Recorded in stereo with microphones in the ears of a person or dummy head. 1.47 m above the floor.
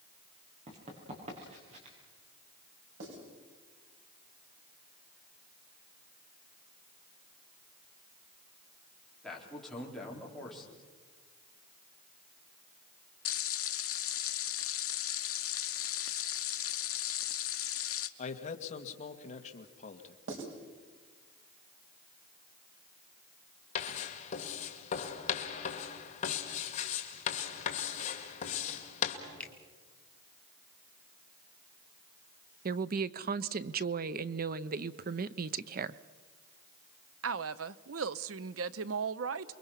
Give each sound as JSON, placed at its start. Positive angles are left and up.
{"t": 0.7, "sound": "running footsteps", "side_deg": -35, "distance_m": 6.0}
{"t": 3.0, "sound": "writing", "side_deg": -70, "distance_m": 8.0}
{"t": 9.2, "sound": "a man speaking", "side_deg": 0, "distance_m": 4.0}
{"t": 13.2, "sound": "frying", "side_deg": 70, "distance_m": 0.9}
{"t": 18.2, "sound": "a man speaking", "side_deg": 45, "distance_m": 1.8}
{"t": 20.3, "sound": "writing", "side_deg": -80, "distance_m": 5.0}
{"t": 23.8, "sound": "writing", "side_deg": 45, "distance_m": 2.0}
{"t": 29.4, "sound": "a finger snap", "side_deg": 10, "distance_m": 1.7}
{"t": 32.6, "sound": "a woman speaking", "side_deg": -45, "distance_m": 0.6}
{"t": 37.2, "sound": "a woman speaking", "side_deg": -70, "distance_m": 0.7}